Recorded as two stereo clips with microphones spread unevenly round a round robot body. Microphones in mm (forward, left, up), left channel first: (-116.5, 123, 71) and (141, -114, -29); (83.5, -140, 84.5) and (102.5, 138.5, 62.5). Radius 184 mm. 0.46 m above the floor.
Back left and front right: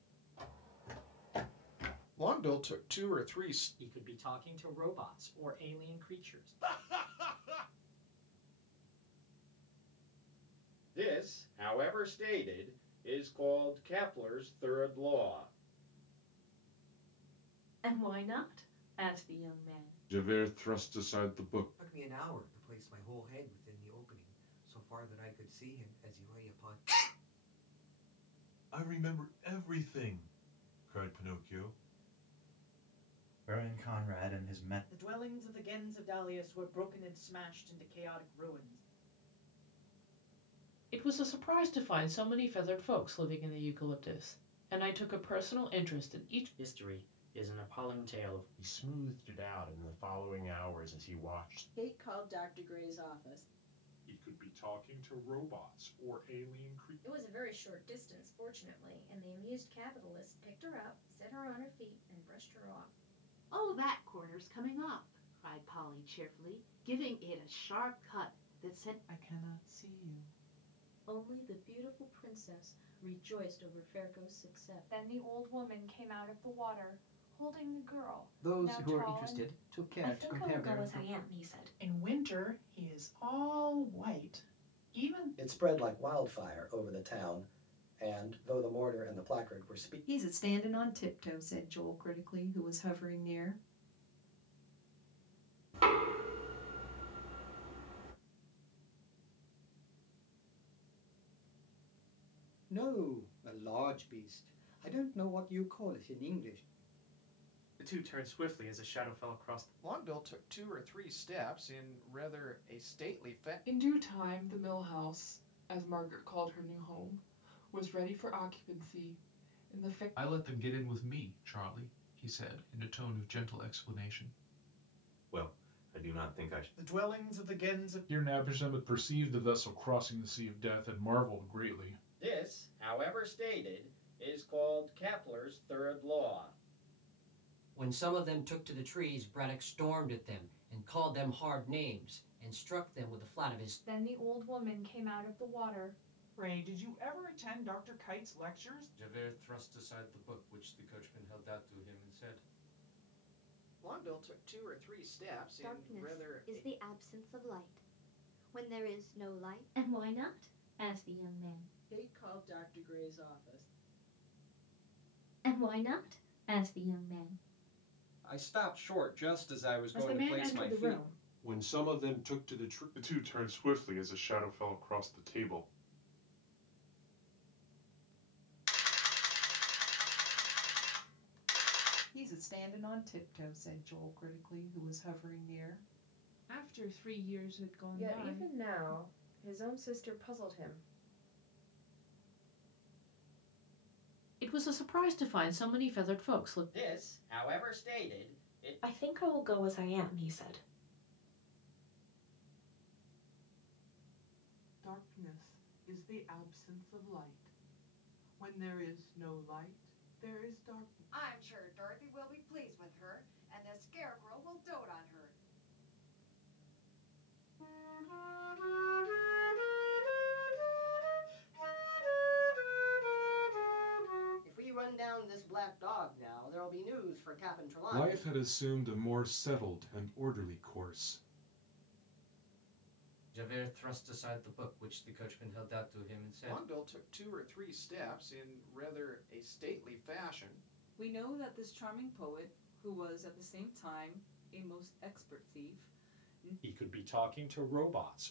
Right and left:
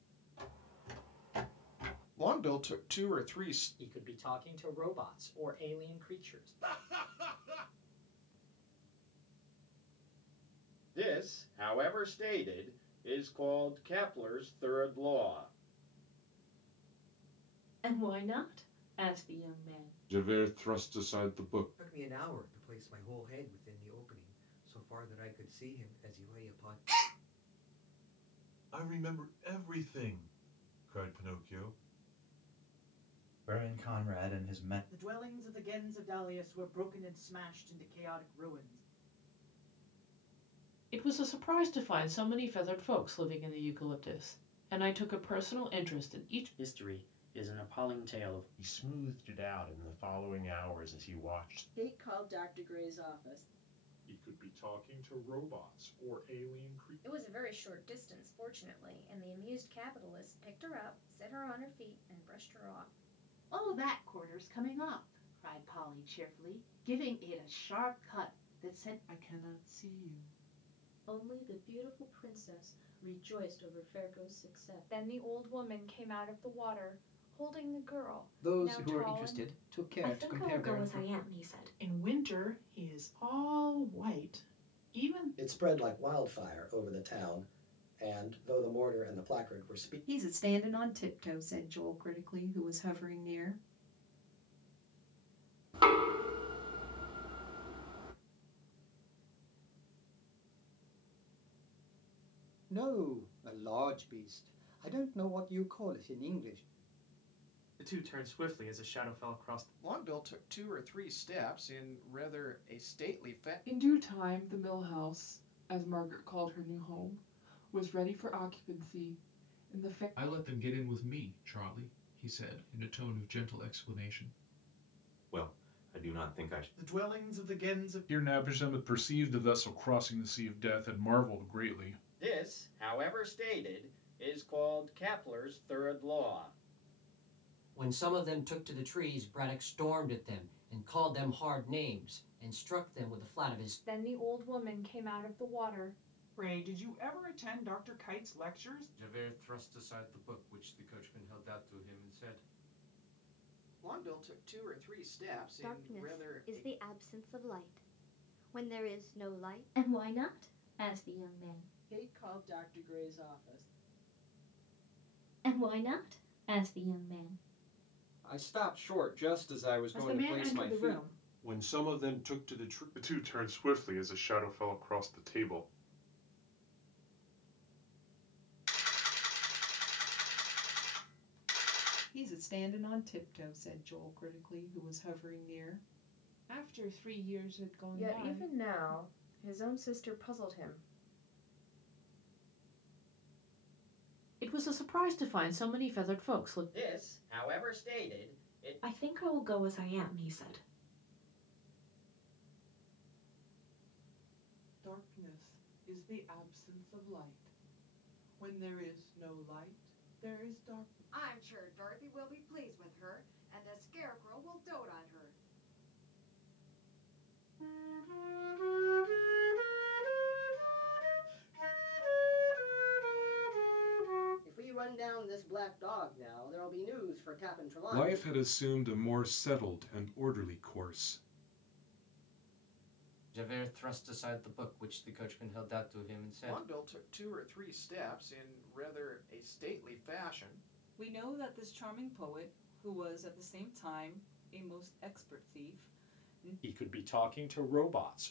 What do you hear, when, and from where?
0.4 s footsteps: 35° left, 0.9 m; by 2.1 s 130° left, 0.7 m
2.2 s a man speaking: 135° right, 0.8 m
3.8 s a man speaking: 15° right, 1.8 m
6.6 s laughter: 120° left, 0.9 m
10.9 s a man speaking: 25° left, 1.3 m
17.8 s a woman speaking: 30° left, 2 m
20.1 s a man speaking: 70° left, 0.8 m
21.8 s a man speaking: 30° left, 2.0 m
26.9 s a gasp: 85° left, 0.8 m
28.7 s a man speaking: 145° left, 1.9 m
33.5 s a man speaking: 15° left, 2.0 m
34.9 s a man speaking: 125° left, 1.3 m
40.9 s a woman speaking: 140° right, 0.8 m
46.6 s a man speaking: 45° right, 1.5 m
48.6 s a man speaking: 120° right, 0.7 m
51.8 s a woman speaking: 45° left, 1.1 m
54.1 s a man speaking: 150° left, 1.4 m
57.0 s a woman speaking: 20° left, 1.6 m
63.5 s a woman speaking: 150° right, 1.4 m
69.1 s a woman speaking: 115° right, 0.9 m
71.1 s a woman speaking: 150° right, 1.1 m
74.9 s a woman speaking: 5° right, 1.7 m
78.4 s a man speaking: 115° right, 1.0 m
80.0 s a woman speaking: 10° right, 1.9 m
81.8 s a woman speaking: 20° left, 2 m
85.4 s a man speaking: 35° left, 1.6 m
90.1 s a woman speaking: 80° left, 1.1 m
95.7 s knocking: 15° left, 0.7 m
102.7 s a man speaking: 60° left, 0.7 m
107.8 s a man speaking: 115° left, 1.2 m
109.8 s a man speaking: 95° right, 0.7 m
113.7 s a woman speaking: 175° right, 1.7 m
120.2 s a woman speaking: 140° left, 2 m
125.3 s a man speaking: 5° left, 1.4 m
126.8 s a man speaking: 130° left, 1.7 m
128.1 s a man speaking: 75° right, 0.8 m
132.2 s a man speaking: straight ahead, 1.7 m
137.8 s a man speaking: 15° left, 2 m
143.9 s a woman speaking: straight ahead, 1.4 m
146.4 s a woman speaking: straight ahead, 1.5 m
149.0 s a man speaking: 55° left, 1.7 m
153.8 s a man speaking: 40° left, 1.6 m
155.6 s a woman speaking: straight ahead, 0.7 m
159.8 s a woman speaking: 60° right, 0.9 m
161.9 s a woman speaking: 80° left, 1.4 m
165.4 s a woman speaking: 70° left, 1.0 m
168.2 s a man speaking: 165° right, 1.2 m
169.9 s a woman speaking: 20° left, 1.2 m
171.4 s a man speaking: 35° left, 1.1 m
172.9 s a man speaking: 10° left, 1.6 m
178.7 s a camera shutter: 160° right, 0.7 m
182.1 s a woman speaking: 115° right, 1.0 m
186.5 s a woman speaking: 75° left, 0.9 m
187.9 s a woman speaking: 70° right, 0.7 m
194.4 s a woman speaking: 135° left, 0.7 m
196.7 s a man speaking: 155° left, 1.8 m
198.8 s a woman speaking: 150° left, 1.6 m
204.8 s a woman speaking: 145° left, 2 m
211.1 s a woman speaking: 120° left, 2.0 m
217.6 s a flute: 55° left, 1.4 m
224.4 s a man speaking: 170° right, 1.4 m
227.9 s a man speaking: 85° right, 0.8 m
233.3 s a man speaking: 5° right, 2 m
236.4 s a man speaking: 10° right, 1.2 m
241.0 s a woman speaking: 45° left, 1.4 m
246.6 s a man speaking: 45° right, 0.9 m